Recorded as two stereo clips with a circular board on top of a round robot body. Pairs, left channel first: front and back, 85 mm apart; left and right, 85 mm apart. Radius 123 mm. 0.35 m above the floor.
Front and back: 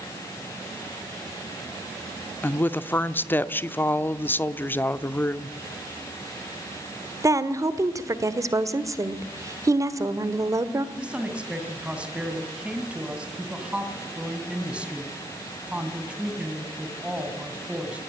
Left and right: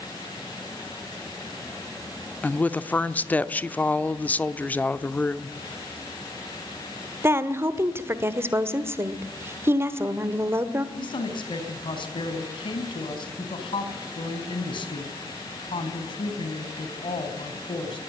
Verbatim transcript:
And with a firm step, she followed the soldiers out of the room. Then, hoping to forget his woes in sleep, he nestled under the low-grown... This unexpected prosperity came to us through the hop-growing industry, upon which we live with all our force.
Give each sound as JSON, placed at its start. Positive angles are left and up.
{"t": 2.4, "sound": "a woman speaking", "azimuth_deg": 40, "distance_m": 0.9}
{"t": 7.2, "sound": "a woman speaking", "azimuth_deg": -145, "distance_m": 1.6}
{"t": 10.9, "sound": "a woman speaking", "azimuth_deg": 105, "distance_m": 3.5}